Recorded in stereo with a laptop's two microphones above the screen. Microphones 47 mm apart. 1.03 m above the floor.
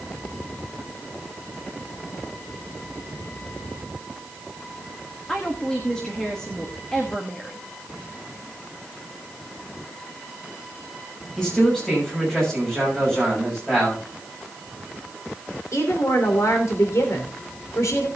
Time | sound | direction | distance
5.3 | a woman speaking | 15° left (ahead or behind) | 1.3 m
11.4 | a man speaking | 10° left (ahead or behind) | 6.5 m
15.7 | a woman speaking | 85° left | 3 m